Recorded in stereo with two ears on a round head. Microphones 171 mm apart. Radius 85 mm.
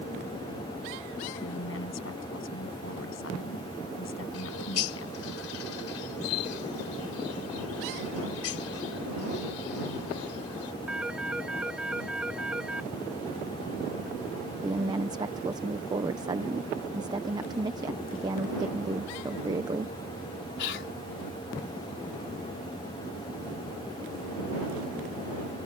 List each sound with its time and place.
1.4 s a woman speaking: 75° left (ahead or behind)
4.3 s a bird: 85° left
10.9 s a phone ringing: 5° right (ahead or behind)
14.6 s a woman speaking: 20° right (ahead or behind)
20.6 s whispering: 70° left (ahead or behind)